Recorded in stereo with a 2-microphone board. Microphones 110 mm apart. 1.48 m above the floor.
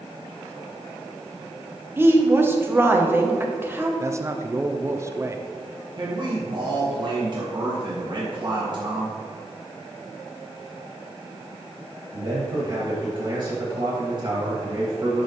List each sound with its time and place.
2.0 s a woman speaking: 20° right (ahead or behind), 1.0 m
4.0 s a man speaking: 25° right (ahead or behind), 0.6 m
6.0 s a man speaking: 40° right (ahead or behind), 1.8 m
12.1 s a man speaking: 40° right (ahead or behind), 2 m